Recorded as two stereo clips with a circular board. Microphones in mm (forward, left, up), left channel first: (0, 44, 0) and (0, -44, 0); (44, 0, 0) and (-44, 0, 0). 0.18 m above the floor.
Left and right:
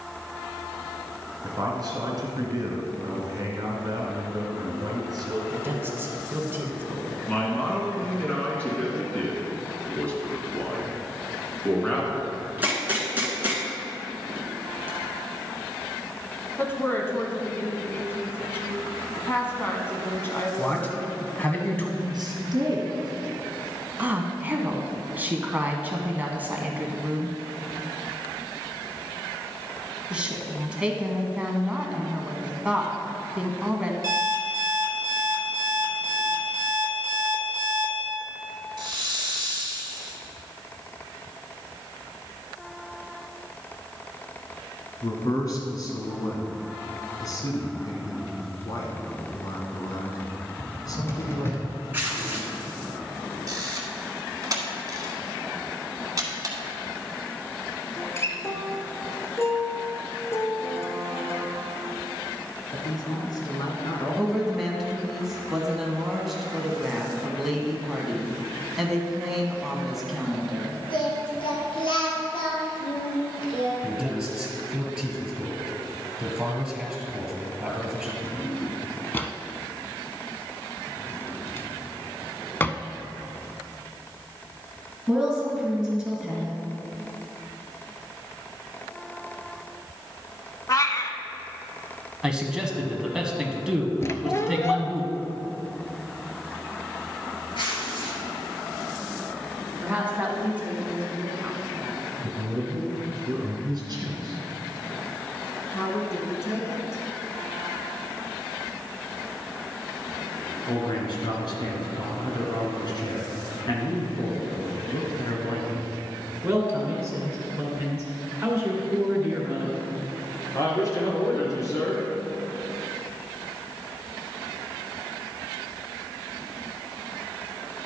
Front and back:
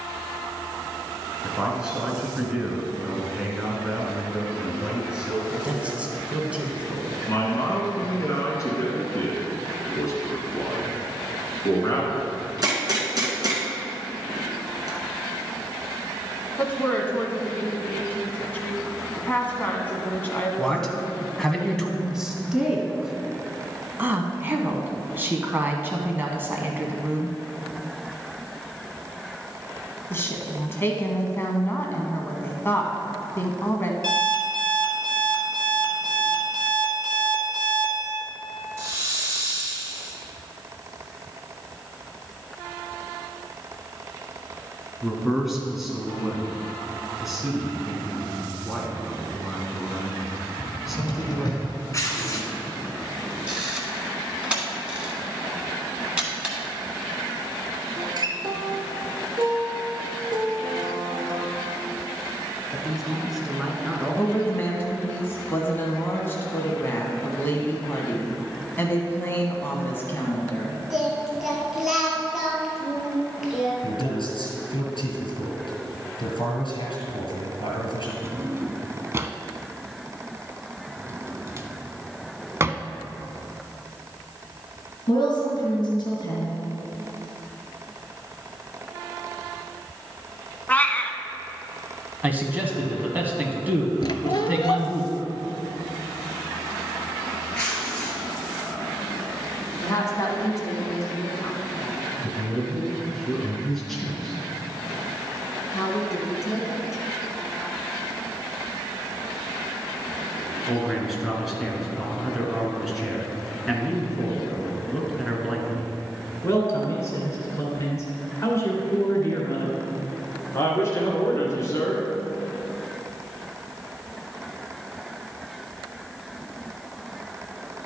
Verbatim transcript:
If I decide to forgive, I will hang out that window in white silk. That's guilty. My model and I together did was to reply, or rather. Such were towards the beginning of the eighteenth century. The past crimes of which I was. What? Haven't you told us? Dave. Ah, Harold, she cried, jumping up as I entered the room. The ship being taken and found not in her what they thought, being already. Reversed in silhouette, the city painted in white on the black around. Something like over the mantelpiece was an enlarged photograph of Lady Hardy and a plain office calendar. The dentist's front teeth is gold. Their farmers hatched over without artificial teeth. Boil some prunes until tender. I suggested that the best thing to do was to take my move. Perhaps that would be taken into account. But what if you put your uncle's cheeks? How would we take it? Old Granny dropped the stamp on under Oliver's chair and leaned forward and looked at her blankly. Well, Tommy, said Missus Plumpkins, how's your poor dear mother? I wish to have a word with you, sir.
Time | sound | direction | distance
1.4 | a man speaking | 105° right | 2.0 m
5.5 | a man speaking | 120° right | 1.1 m
7.3 | a man speaking | 25° left | 2 m
12.6 | a gunshot | 155° right | 1.9 m
16.6 | a woman speaking | 55° left | 1.1 m
20.6 | a man speaking | 75° left | 1.0 m
22.0 | a woman speaking | 100° right | 2 m
24.0 | a woman speaking | 140° right | 1.1 m
30.1 | a woman speaking | 25° right | 1.1 m
34.0 | an alarm clock | 135° right | 2.0 m
38.8 | a hiss | 125° right | 2 m
45.0 | a man speaking | 95° left | 1.7 m
50.6 | a cupboard door | 30° left | 2.5 m
51.9 | tearing paper | 30° right | 1.5 m
53.5 | a camera shutter | 105° right | 1.6 m
58.0 | a guitar | 150° left | 1.1 m
62.7 | a man speaking | 95° left | 1.6 m
64.2 | a woman speaking | 5° right | 1.2 m
70.9 | singing | 95° left | 2 m
73.8 | a man speaking | 5° right | 2.5 m
78.2 | a drawer | 145° left | 0.5 m
85.1 | a woman speaking | 5° right | 3 m
90.7 | a cat meowing | 65° left | 0.5 m
92.2 | a man speaking | 155° right | 1.1 m
94.0 | a squeak | 35° left | 0.5 m
97.5 | tearing paper | 75° left | 3 m
99.8 | a woman speaking | 25° right | 1.4 m
102.2 | a man speaking | 90° right | 1.9 m
105.7 | a woman speaking | 40° left | 1.7 m
110.7 | a man speaking | 95° left | 2 m
116.4 | a man speaking | 30° right | 2 m
120.5 | a man speaking | 50° left | 2.5 m